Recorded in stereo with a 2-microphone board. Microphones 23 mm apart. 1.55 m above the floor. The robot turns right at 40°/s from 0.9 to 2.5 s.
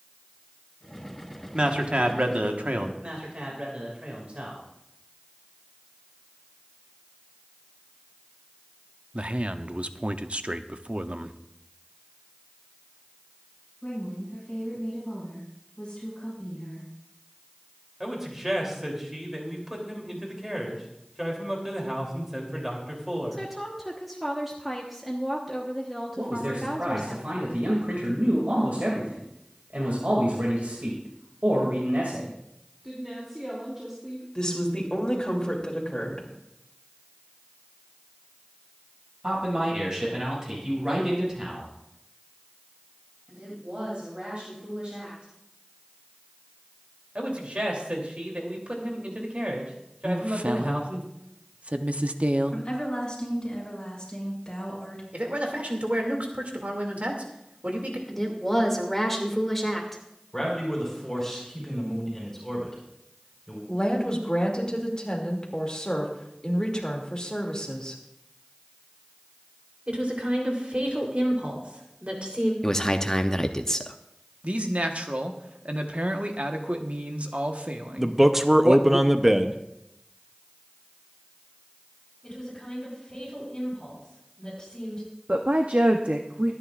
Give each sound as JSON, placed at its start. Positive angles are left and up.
{"t": 1.5, "sound": "a man speaking", "azimuth_deg": -140, "distance_m": 1.4}
{"t": 3.0, "sound": "a man speaking", "side_deg": -50, "distance_m": 2.5}
{"t": 9.1, "sound": "a man speaking", "side_deg": -50, "distance_m": 0.7}
{"t": 13.8, "sound": "a woman speaking", "side_deg": 25, "distance_m": 5.5}
{"t": 18.0, "sound": "a man speaking", "side_deg": -10, "distance_m": 3.0}
{"t": 23.3, "sound": "a woman speaking", "side_deg": 0, "distance_m": 1.2}
{"t": 26.2, "sound": "a man speaking", "side_deg": -85, "distance_m": 2.5}
{"t": 32.8, "sound": "a woman speaking", "side_deg": -10, "distance_m": 3.0}
{"t": 34.4, "sound": "a woman speaking", "side_deg": 30, "distance_m": 3.0}
{"t": 39.2, "sound": "a man speaking", "side_deg": -25, "distance_m": 6.5}
{"t": 43.3, "sound": "a woman speaking", "side_deg": -45, "distance_m": 3.0}
{"t": 47.1, "sound": "a man speaking", "side_deg": -55, "distance_m": 3.0}
{"t": 50.0, "sound": "a woman speaking", "side_deg": -60, "distance_m": 0.8}
{"t": 52.5, "sound": "a woman speaking", "side_deg": 30, "distance_m": 5.5}
{"t": 55.1, "sound": "a man speaking", "side_deg": -65, "distance_m": 2.5}
{"t": 58.1, "sound": "a woman speaking", "side_deg": 5, "distance_m": 2.5}
{"t": 60.3, "sound": "a man speaking", "side_deg": 20, "distance_m": 4.5}
{"t": 63.7, "sound": "a woman speaking", "side_deg": 30, "distance_m": 2.5}
{"t": 69.9, "sound": "a woman speaking", "side_deg": -50, "distance_m": 3.5}
{"t": 72.6, "sound": "a man speaking", "side_deg": 25, "distance_m": 0.6}
{"t": 74.4, "sound": "a man speaking", "side_deg": -70, "distance_m": 1.3}
{"t": 78.0, "sound": "a man speaking", "side_deg": -10, "distance_m": 0.7}
{"t": 82.2, "sound": "a woman speaking", "side_deg": 25, "distance_m": 9.0}
{"t": 85.3, "sound": "a woman speaking", "side_deg": -70, "distance_m": 0.7}